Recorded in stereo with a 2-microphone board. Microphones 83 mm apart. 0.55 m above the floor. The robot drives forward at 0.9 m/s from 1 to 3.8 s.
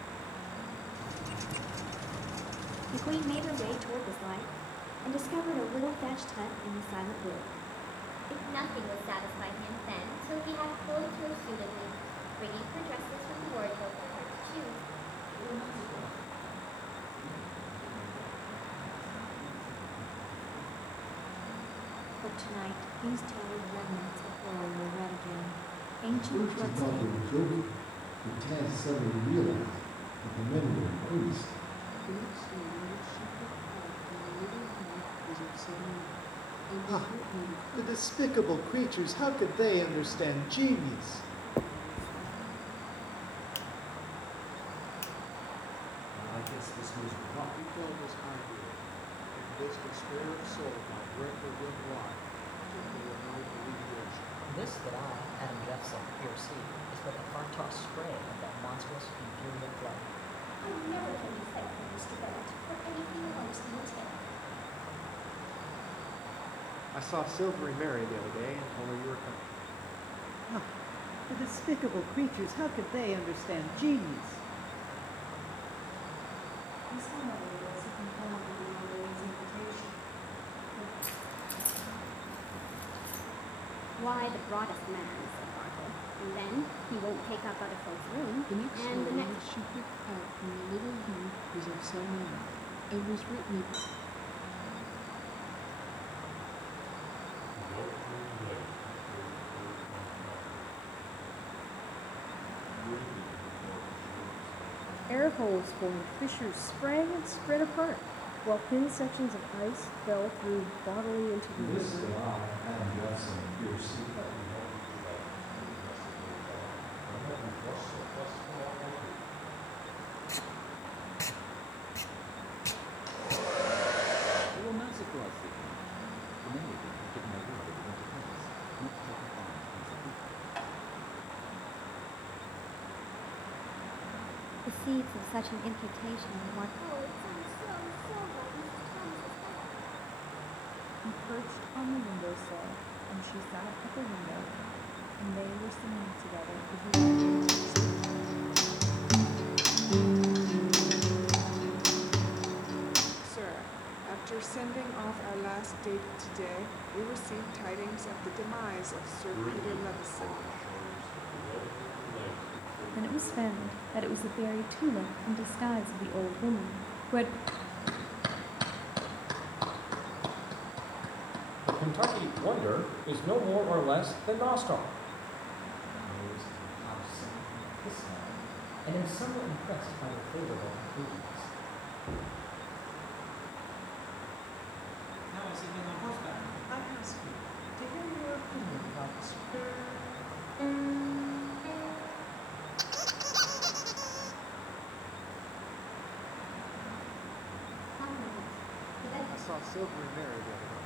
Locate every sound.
2.9 s a woman speaking: 10° right (ahead or behind), 1.5 m; by 8.3 s 5° right (ahead or behind), 2 m
8.4 s a woman speaking: 20° right (ahead or behind), 3 m
15.3 s a man speaking: 20° right (ahead or behind), 9.5 m
22.2 s a woman speaking: 5° right (ahead or behind), 1.7 m
26.1 s a man speaking: 80° left, 9 m
32.1 s a woman speaking: 50° left (ahead or behind), 1.8 m
36.9 s a man speaking: 60° left (ahead or behind), 1.5 m
41.6 s a finger snap: 35° left (ahead or behind), 0.5 m
46.1 s a man speaking: 35° left (ahead or behind), 3.5 m
47.6 s a man speaking: 45° left (ahead or behind), 1.8 m
54.5 s a man speaking: 15° left (ahead or behind), 1.9 m
60.6 s a woman speaking: 75° left (ahead or behind), 3.5 m
66.9 s a man speaking: 10° right (ahead or behind), 1.4 m
70.5 s a man speaking: 25° right (ahead or behind), 0.8 m
76.9 s a woman speaking: 40° right (ahead or behind), 8 m
81.0 s keys jangling: 20° left (ahead or behind), 1.6 m
84.0 s a woman speaking: 25° left (ahead or behind), 0.9 m
88.5 s a woman speaking: 10° right (ahead or behind), 1.0 m
93.7 s a clink: 10° right (ahead or behind), 2.5 m
97.5 s a man speaking: 35° right (ahead or behind), 3.5 m
102.8 s a man speaking: 70° left (ahead or behind), 3 m
105.1 s a woman speaking: 30° left (ahead or behind), 0.7 m
111.5 s a man speaking: 30° left (ahead or behind), 8 m
114.1 s a man speaking: 45° right (ahead or behind), 3 m
120.3 s tape being pulled: 40° left (ahead or behind), 0.7 m
123.1 s a hair dryer: 45° left (ahead or behind), 3.5 m
124.5 s a man speaking: 15° right (ahead or behind), 1.0 m
130.6 s tapping: centre (ahead or behind), 4.5 m
134.7 s a woman speaking: 15° right (ahead or behind), 0.7 m
136.8 s a woman speaking: 60° right (ahead or behind), 1.5 m
141.0 s a woman speaking: 30° right (ahead or behind), 0.8 m
146.9 s a guitar: 5° right (ahead or behind), 1.7 m
153.2 s a woman speaking: 5° right (ahead or behind), 1.1 m
159.3 s a man speaking: centre (ahead or behind), 4 m
161.3 s a man speaking: 20° left (ahead or behind), 8.5 m
162.9 s a woman speaking: 20° right (ahead or behind), 1.1 m
167.5 s a clap: 60° right (ahead or behind), 2.5 m
171.7 s a man speaking: 70° right (ahead or behind), 2.5 m
176.0 s a man speaking: 75° left (ahead or behind), 2.5 m
182.1 s a thud: 25° right (ahead or behind), 6.5 m
185.3 s a man speaking: 5° right (ahead or behind), 6 m
186.7 s a woman speaking: 35° left (ahead or behind), 2.5 m
189.5 s a piano: 10° left (ahead or behind), 2 m
192.8 s a squeak: 45° right (ahead or behind), 0.7 m
198.0 s a woman speaking: 50° left (ahead or behind), 8 m
199.3 s a man speaking: 35° right (ahead or behind), 0.8 m